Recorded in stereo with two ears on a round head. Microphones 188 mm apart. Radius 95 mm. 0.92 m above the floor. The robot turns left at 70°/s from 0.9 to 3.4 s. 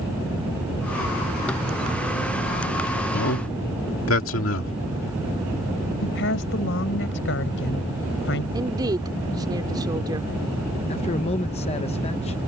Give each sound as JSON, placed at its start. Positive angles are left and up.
{"t": 3.1, "sound": "a man speaking", "side_deg": 75}
{"t": 6.0, "sound": "a woman speaking", "side_deg": 65}
{"t": 8.5, "sound": "a woman speaking", "side_deg": -20}
{"t": 10.9, "sound": "a man speaking", "side_deg": 30}